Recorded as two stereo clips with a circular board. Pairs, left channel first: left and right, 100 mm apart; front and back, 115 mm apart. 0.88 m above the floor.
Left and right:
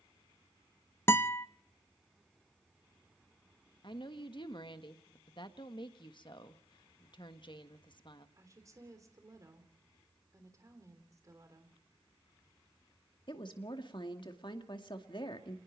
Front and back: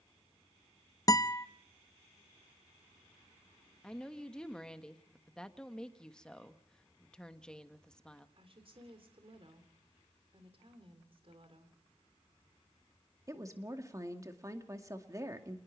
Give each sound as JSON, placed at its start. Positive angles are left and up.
{"t": 1.1, "sound": "a guitar", "azimuth_deg": 40, "distance_m": 0.7}
{"t": 3.8, "sound": "a woman speaking", "azimuth_deg": 80, "distance_m": 1.4}
{"t": 8.4, "sound": "a woman speaking", "azimuth_deg": -145, "distance_m": 3.5}
{"t": 13.3, "sound": "a woman speaking", "azimuth_deg": 120, "distance_m": 2.0}